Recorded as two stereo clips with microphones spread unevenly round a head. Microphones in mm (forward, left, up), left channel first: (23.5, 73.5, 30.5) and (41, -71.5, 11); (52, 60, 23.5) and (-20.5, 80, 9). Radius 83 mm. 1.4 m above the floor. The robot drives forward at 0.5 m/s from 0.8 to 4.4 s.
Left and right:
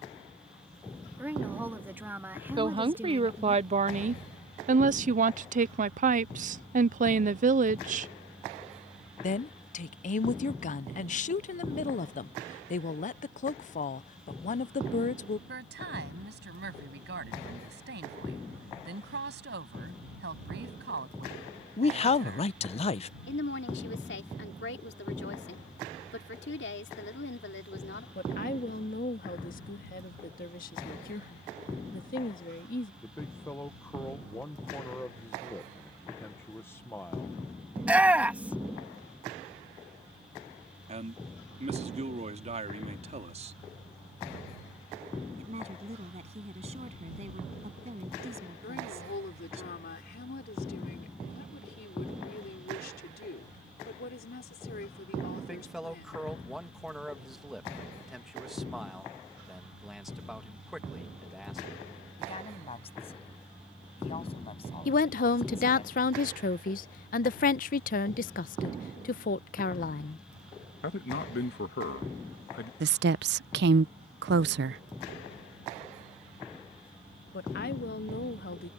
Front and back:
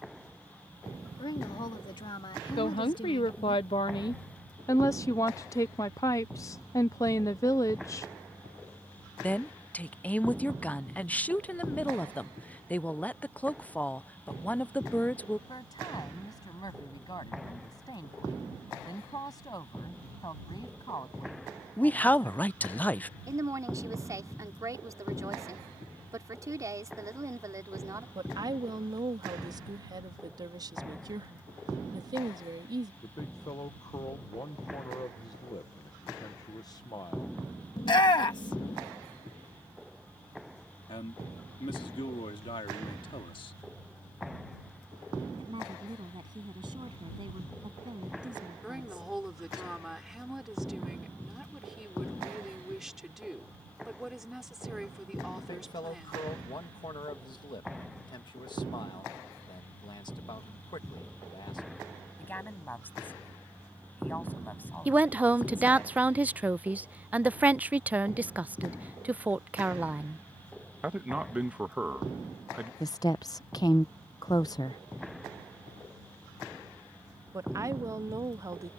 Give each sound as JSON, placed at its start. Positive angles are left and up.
{"t": 1.2, "sound": "a woman speaking", "azimuth_deg": -5}
{"t": 2.6, "sound": "a woman speaking", "azimuth_deg": -30}
{"t": 9.2, "sound": "a woman speaking", "azimuth_deg": 60}
{"t": 15.5, "sound": "a woman speaking", "azimuth_deg": -80}
{"t": 21.8, "sound": "a man speaking", "azimuth_deg": 50}
{"t": 23.3, "sound": "a woman speaking", "azimuth_deg": 120}
{"t": 28.1, "sound": "a woman speaking", "azimuth_deg": 140}
{"t": 33.0, "sound": "a man speaking", "azimuth_deg": 20}
{"t": 37.8, "sound": "a shout", "azimuth_deg": 0}
{"t": 40.9, "sound": "a man speaking", "azimuth_deg": -40}
{"t": 45.4, "sound": "a woman speaking", "azimuth_deg": -140}
{"t": 48.6, "sound": "a woman speaking", "azimuth_deg": 80}
{"t": 55.4, "sound": "a man speaking", "azimuth_deg": 5}
{"t": 62.2, "sound": "a woman speaking", "azimuth_deg": 50}
{"t": 64.8, "sound": "a woman speaking", "azimuth_deg": 90}
{"t": 70.8, "sound": "a man speaking", "azimuth_deg": 90}
{"t": 72.8, "sound": "a woman speaking", "azimuth_deg": -80}
{"t": 77.3, "sound": "a woman speaking", "azimuth_deg": 125}